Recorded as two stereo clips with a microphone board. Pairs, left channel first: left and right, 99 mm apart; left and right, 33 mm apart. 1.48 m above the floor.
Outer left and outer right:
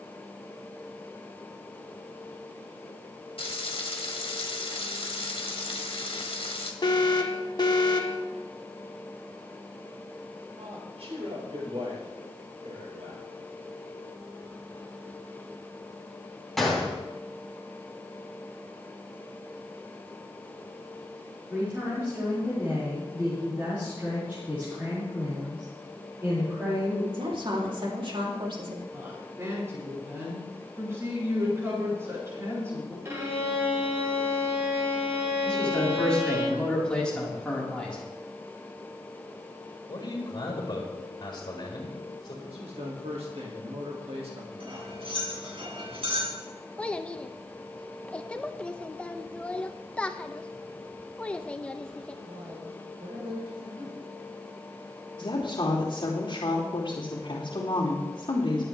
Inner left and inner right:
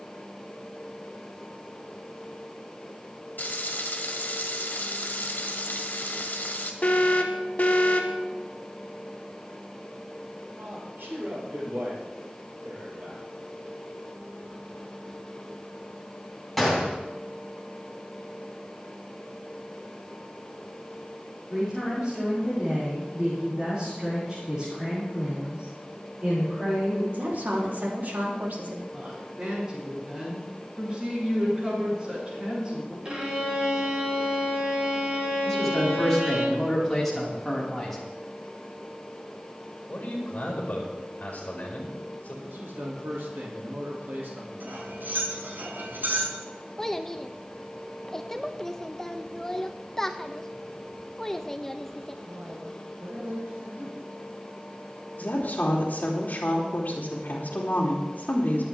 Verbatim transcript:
Good boy. Three times during the day did he thus stretch his cramped limbs. In the crave, Zeb saw that several sharp horses in the park. Fancy it, then, from seeing you recovered such handsome. This was done first thing, the motor placed on the firm ice. What are you glad about? Asked the man. So this was done first thing, the motor placed on the Hola, miren. Estamos presentando a los pájaros. Hola, señores, dice. Zeb saw that several sharp horses had passed along. Some of these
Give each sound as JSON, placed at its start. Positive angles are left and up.
{"t": 3.4, "sound": "frying", "side_deg": 65, "distance_m": 1.8}
{"t": 6.8, "sound": "an alarm", "side_deg": 45, "distance_m": 1.5}
{"t": 10.6, "sound": "a man speaking", "side_deg": -85, "distance_m": 8.0}
{"t": 16.6, "sound": "a gunshot", "side_deg": 0, "distance_m": 3.0}
{"t": 21.5, "sound": "a woman speaking", "side_deg": -15, "distance_m": 5.0}
{"t": 27.1, "sound": "a woman speaking", "side_deg": -55, "distance_m": 3.0}
{"t": 28.9, "sound": "a woman speaking", "side_deg": -25, "distance_m": 7.0}
{"t": 33.0, "sound": "a violin", "side_deg": -25, "distance_m": 3.5}
{"t": 35.5, "sound": "a man speaking", "side_deg": 10, "distance_m": 4.5}
{"t": 39.9, "sound": "a man speaking", "side_deg": 45, "distance_m": 5.0}
{"t": 42.5, "sound": "a man speaking", "side_deg": -85, "distance_m": 2.0}
{"t": 44.6, "sound": "cutlery clinking", "side_deg": -70, "distance_m": 5.5}
{"t": 46.8, "sound": "a child speaking", "side_deg": 10, "distance_m": 0.7}
{"t": 52.2, "sound": "a man speaking", "side_deg": -85, "distance_m": 5.0}
{"t": 55.2, "sound": "a woman speaking", "side_deg": 50, "distance_m": 3.0}